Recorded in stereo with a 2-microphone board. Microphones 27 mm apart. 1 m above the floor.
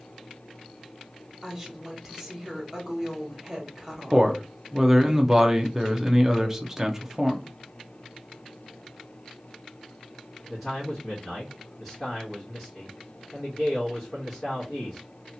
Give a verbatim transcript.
I should like to see her ugly old head cut off. four. Whether in the body there is any other substantial form. The time was midnight, the sky was misty, and the gale was from the southeast.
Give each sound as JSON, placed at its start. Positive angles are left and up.
{"t": 1.4, "sound": "a woman speaking", "side_deg": 0, "distance_m": 0.9}
{"t": 4.1, "sound": "a man speaking", "side_deg": -15, "distance_m": 0.5}
{"t": 10.5, "sound": "a man speaking", "side_deg": 20, "distance_m": 1.0}